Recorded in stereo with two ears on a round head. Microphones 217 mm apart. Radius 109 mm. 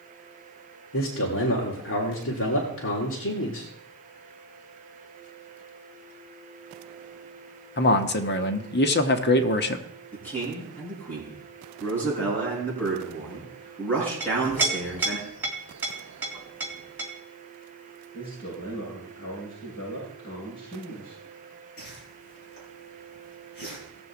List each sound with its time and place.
0.9 s a man speaking: 55° left (ahead or behind), 1.8 m
7.8 s a man speaking: 45° left (ahead or behind), 1.0 m
10.1 s a man speaking: 5° left (ahead or behind), 6 m
14.2 s a clink: 10° right (ahead or behind), 3.5 m
18.1 s a man speaking: 30° left (ahead or behind), 8 m
21.8 s a whoosh: 45° left (ahead or behind), 5 m